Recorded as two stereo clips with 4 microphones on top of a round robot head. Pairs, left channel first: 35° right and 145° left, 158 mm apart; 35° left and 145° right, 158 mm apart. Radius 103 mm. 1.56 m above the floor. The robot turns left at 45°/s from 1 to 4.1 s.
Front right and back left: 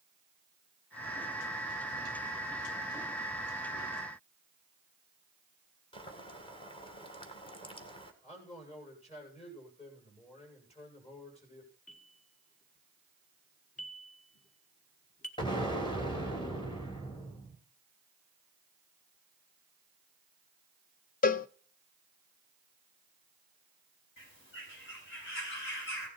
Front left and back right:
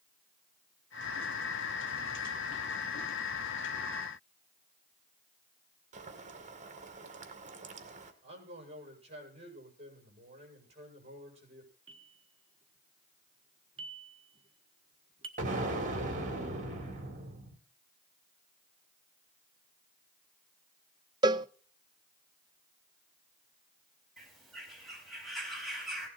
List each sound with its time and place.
5.9 s boiling: 95° right, 2.0 m
8.2 s a man speaking: 90° right, 7.5 m
11.9 s a bell: 85° right, 1.5 m
15.4 s an explosion: 100° right, 3.5 m
21.2 s a cowbell: 75° right, 0.7 m
24.2 s a bird: 55° right, 4 m